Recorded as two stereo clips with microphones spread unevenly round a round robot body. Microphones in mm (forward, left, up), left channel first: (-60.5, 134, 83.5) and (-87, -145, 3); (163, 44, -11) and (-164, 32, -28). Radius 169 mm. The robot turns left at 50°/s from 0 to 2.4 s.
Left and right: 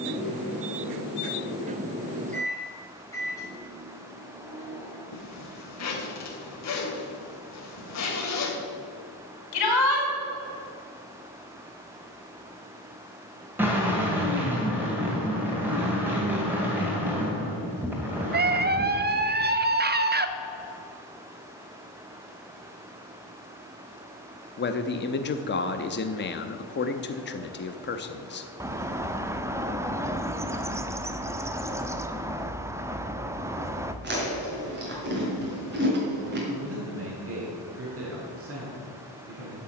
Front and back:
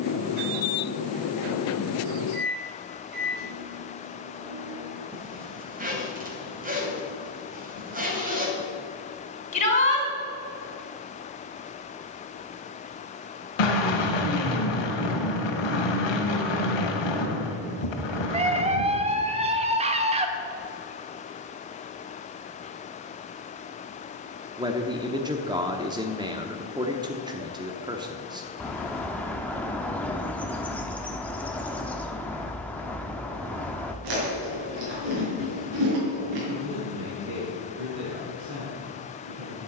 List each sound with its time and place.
2.3 s a microwave: 170° left, 4.5 m; by 5.0 s 165° left, 4.5 m
5.1 s a zipper: 120° left, 3 m
9.5 s a shout: 70° left, 4 m
13.6 s a drill: 15° right, 2 m
18.3 s a scream: 115° right, 1.1 m
24.6 s a man speaking: 125° left, 0.9 m
28.6 s a bird: 85° right, 0.9 m
34.0 s chewing: 145° right, 5 m
36.5 s a man speaking: 130° right, 5.5 m